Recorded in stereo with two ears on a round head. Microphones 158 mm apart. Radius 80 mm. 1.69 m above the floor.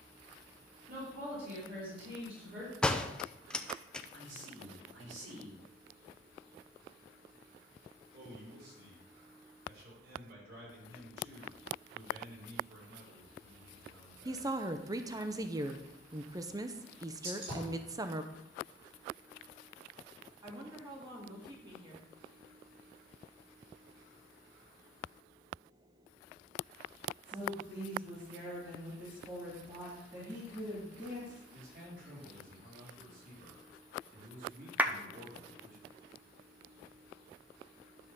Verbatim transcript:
No quality of hers attained to birth. I see, I see. Oh, you will see. I shall end by driving him too, to abandon me for another. He saw her three times a year, in Christmas, Easter, and Midsummer. I wonder how long they'll keep me here. So pleased was Garrigan with this horrid thought that he could have danced. His hand trembled as he hung up the receiver, and it was weak in the order.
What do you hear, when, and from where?
0.9 s a woman speaking: 50° right (ahead or behind), 4 m
2.8 s a door slam: 5° left (ahead or behind), 0.6 m
4.1 s a man speaking: 70° right (ahead or behind), 3 m
8.1 s a man speaking: 55° right (ahead or behind), 5 m
14.2 s a woman speaking: 20° right (ahead or behind), 0.6 m
17.2 s a gunshot: 55° right (ahead or behind), 4.5 m
20.4 s a woman speaking: 25° right (ahead or behind), 2.5 m
27.2 s a woman speaking: 20° right (ahead or behind), 3 m
31.5 s a man speaking: 45° right (ahead or behind), 4.5 m
34.8 s a clap: 10° right (ahead or behind), 0.5 m